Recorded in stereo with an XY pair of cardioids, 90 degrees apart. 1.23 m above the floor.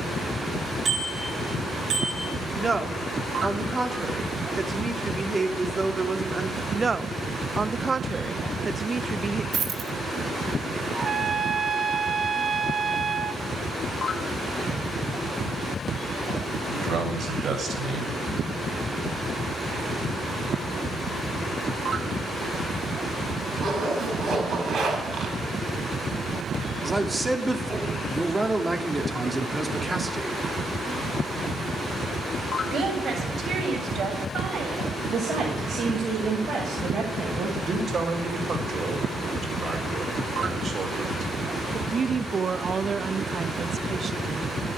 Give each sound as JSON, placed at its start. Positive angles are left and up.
{"t": 0.8, "sound": "a bicycle bell", "azimuth_deg": -70, "distance_m": 7.0}
{"t": 2.5, "sound": "a woman speaking", "azimuth_deg": -30, "distance_m": 3.0}
{"t": 6.7, "sound": "a woman speaking", "azimuth_deg": -30, "distance_m": 0.6}
{"t": 9.5, "sound": "a dropped coin", "azimuth_deg": -60, "distance_m": 1.6}
{"t": 10.9, "sound": "a trumpet", "azimuth_deg": -35, "distance_m": 1.2}
{"t": 16.7, "sound": "a man speaking", "azimuth_deg": -60, "distance_m": 7.5}
{"t": 23.6, "sound": "a zipper", "azimuth_deg": -60, "distance_m": 8.0}
{"t": 26.8, "sound": "a man speaking", "azimuth_deg": -15, "distance_m": 3.0}
{"t": 32.6, "sound": "a woman speaking", "azimuth_deg": -60, "distance_m": 7.0}
{"t": 35.1, "sound": "a woman speaking", "azimuth_deg": -60, "distance_m": 6.0}
{"t": 37.6, "sound": "a man speaking", "azimuth_deg": -45, "distance_m": 4.5}
{"t": 41.7, "sound": "a woman speaking", "azimuth_deg": -40, "distance_m": 1.1}